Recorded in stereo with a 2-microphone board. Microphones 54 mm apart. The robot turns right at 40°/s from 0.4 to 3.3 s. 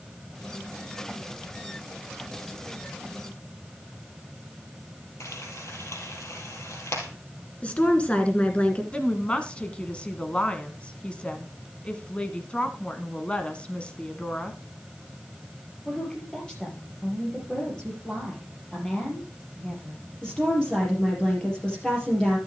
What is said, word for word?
The storm side of my blanket. Then we must take you to see the lions, he said, if Lady Throckmorton will let us, Miss Theodora. Well, who can fetch them? Only the birds who fly. A man? Never. The storm side of my blankets was fastened down.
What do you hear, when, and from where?
5.2 s frying: 65° left (ahead or behind), 3 m
7.6 s a woman speaking: 25° left (ahead or behind), 1.5 m
8.9 s a woman speaking: 25° left (ahead or behind), 1.1 m
15.8 s a woman speaking: 15° left (ahead or behind), 4.5 m
20.2 s a woman speaking: 20° left (ahead or behind), 4 m